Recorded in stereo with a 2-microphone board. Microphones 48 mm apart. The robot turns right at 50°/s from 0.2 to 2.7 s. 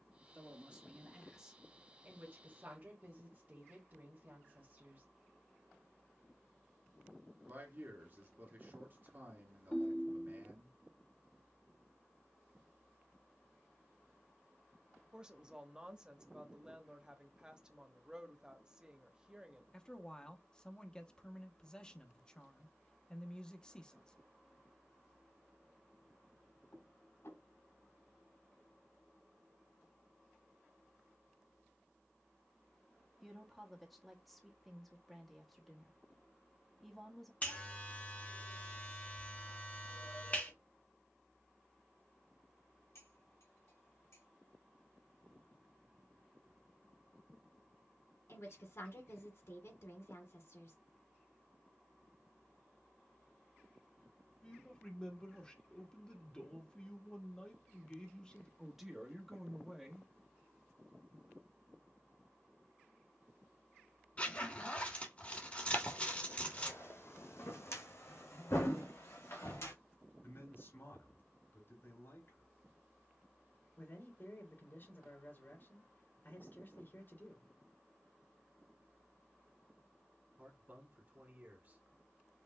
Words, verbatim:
though mostly an ass. in which Cassandra visits David Thryng's ancestors. Five years is but a short time in the life of a man. Of course, it was all nonsense about the landlord having passed him on the road without seeing or hearing it. After a while, someone gets permanent possession of the charm, and the music ceases. Fyodor Pavlovich liked sweet things with brandy after dinner. Ivan was a... in which Cassandra visits David Thryng's ancestors. Do you not remember how she opened the door for you one night and gave you something? Oh dear, you're going away. The men smiled, but did they like her? With any theory of the conditions of our resurrection, I have scarcely here to do. Park bum for twenty years.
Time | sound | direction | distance
0.2 | a man speaking | 20° right (ahead or behind) | 1.2 m
2.0 | a woman speaking | 140° right | 1.4 m
7.5 | a man speaking | 45° right (ahead or behind) | 1.7 m
9.7 | a ringtone | 25° left (ahead or behind) | 0.7 m
15.1 | a woman speaking | 15° right (ahead or behind) | 0.7 m
19.7 | a man speaking | 20° left (ahead or behind) | 0.6 m
26.7 | dishes clattering | 70° left (ahead or behind) | 3 m
33.2 | a woman speaking | centre (ahead or behind) | 1.1 m
37.4 | a buzzer | 30° left (ahead or behind) | 1.3 m
43.0 | cutlery clinking | 80° left | 1.9 m
48.3 | a woman speaking | 70° left (ahead or behind) | 1.7 m
54.4 | a man speaking | 20° left (ahead or behind) | 0.9 m
58.6 | a man speaking | 5° right (ahead or behind) | 0.8 m
64.2 | a zipper | 30° left (ahead or behind) | 1.6 m
65.7 | footsteps | 40° left (ahead or behind) | 0.8 m
70.2 | a man speaking | 55° left (ahead or behind) | 3 m
73.8 | a man speaking | 45° left (ahead or behind) | 2.5 m
80.4 | a man speaking | 40° right (ahead or behind) | 1.4 m